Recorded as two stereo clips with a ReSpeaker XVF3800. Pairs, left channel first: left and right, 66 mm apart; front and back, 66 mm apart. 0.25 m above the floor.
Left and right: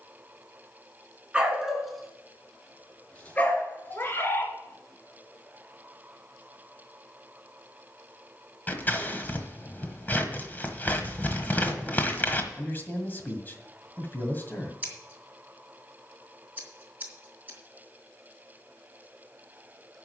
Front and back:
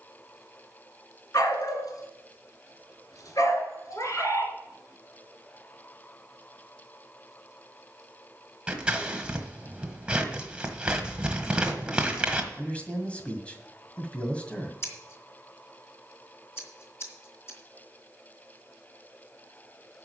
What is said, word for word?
Understand the speech and feel the stir.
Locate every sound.
1.3 s a dog barking: 15° right, 1.4 m; by 4.3 s 35° left, 2.5 m
3.9 s a bird: 35° left, 1.8 m
8.7 s scissors: 120° left, 1.3 m
12.6 s a man speaking: 55° left, 1.8 m
14.8 s scissors: 35° right, 2 m